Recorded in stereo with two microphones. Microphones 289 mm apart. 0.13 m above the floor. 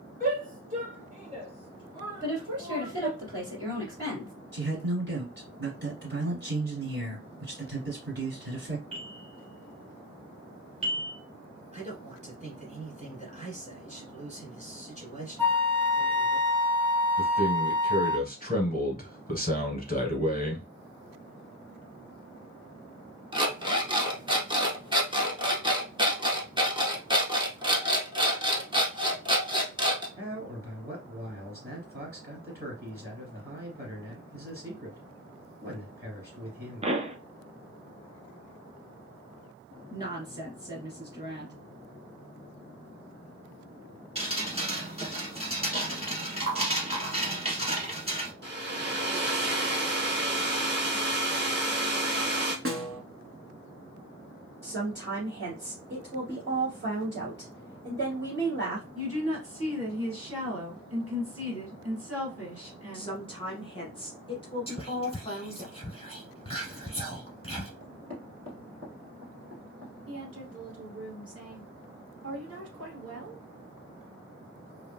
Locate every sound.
0.2 s a shout: 30° right (ahead or behind), 1.5 m; by 3.2 s 5° left (ahead or behind), 1.2 m
2.2 s a woman speaking: 45° right (ahead or behind), 2 m
4.5 s a man speaking: 35° right (ahead or behind), 2 m
8.9 s a bell: 20° right (ahead or behind), 1.4 m
11.7 s a man speaking: 25° right (ahead or behind), 1.6 m
15.4 s a flute: 10° left (ahead or behind), 0.6 m
17.2 s a man speaking: 30° left (ahead or behind), 1.2 m
23.3 s an alarm clock: 15° right (ahead or behind), 0.7 m
30.2 s a man speaking: 35° right (ahead or behind), 2 m
36.8 s a pop: 20° right (ahead or behind), 0.5 m
39.9 s a woman speaking: 25° left (ahead or behind), 1.7 m
44.1 s dripping: 20° right (ahead or behind), 1.2 m
48.4 s a hair dryer: 40° right (ahead or behind), 1.0 m
52.6 s a snare drum: 45° right (ahead or behind), 0.7 m
54.6 s a woman speaking: 40° right (ahead or behind), 1.7 m
59.0 s a woman speaking: 50° right (ahead or behind), 2.5 m
62.9 s a woman speaking: 20° left (ahead or behind), 1.0 m
64.7 s whispering: 20° left (ahead or behind), 1.3 m
67.8 s knocking: 55° right (ahead or behind), 1.6 m
70.1 s a woman speaking: 45° right (ahead or behind), 1.8 m